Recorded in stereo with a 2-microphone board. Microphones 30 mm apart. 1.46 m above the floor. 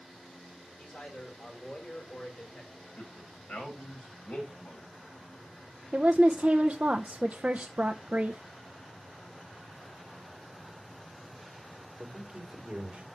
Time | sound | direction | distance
0.8 | a man speaking | 45° left (ahead or behind) | 7 m
3.0 | a man speaking | 65° left (ahead or behind) | 7 m
5.9 | a woman speaking | 45° right (ahead or behind) | 0.7 m
12.0 | a man speaking | 35° right (ahead or behind) | 3.5 m